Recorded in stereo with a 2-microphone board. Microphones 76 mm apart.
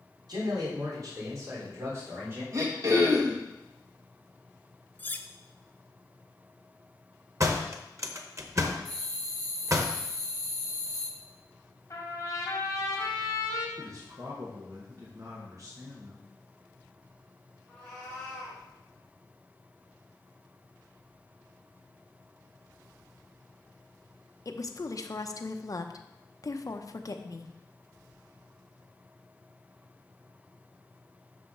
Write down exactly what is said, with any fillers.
Jim Elliott mortgaged the inside of the drugstore and Jim... It is probable that he did not understand them. It was foolish for us to have loved, therefore forget me.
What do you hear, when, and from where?
0.3 s a man speaking: 65° right (ahead or behind), 4 m; by 2.4 s 30° right (ahead or behind), 4.5 m
2.5 s throat clearing: 45° right (ahead or behind), 1.7 m
5.0 s cutlery clinking: 25° left (ahead or behind), 0.6 m
7.4 s a door slam: 40° right (ahead or behind), 1.0 m
8.8 s a bell: centre (ahead or behind), 4.5 m
11.9 s a trumpet: 40° left (ahead or behind), 2.5 m
13.8 s a man speaking: 45° right (ahead or behind), 1.5 m
17.7 s a cat meowing: 10° left (ahead or behind), 3.5 m
24.4 s a woman speaking: 50° left (ahead or behind), 0.8 m